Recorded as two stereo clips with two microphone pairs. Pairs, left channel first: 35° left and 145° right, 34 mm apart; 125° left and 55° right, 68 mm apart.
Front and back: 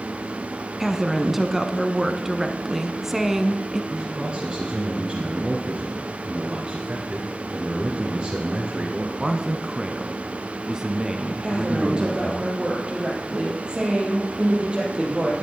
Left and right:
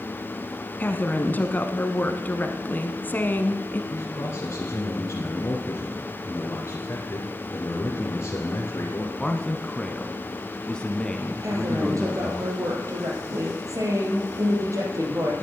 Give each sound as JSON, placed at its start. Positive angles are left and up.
{"t": 0.8, "sound": "a woman speaking", "azimuth_deg": 140, "distance_m": 1.2}
{"t": 3.9, "sound": "a man speaking", "azimuth_deg": 160, "distance_m": 2.0}
{"t": 9.2, "sound": "a man speaking", "azimuth_deg": -175, "distance_m": 1.0}
{"t": 11.4, "sound": "a woman speaking", "azimuth_deg": -90, "distance_m": 4.0}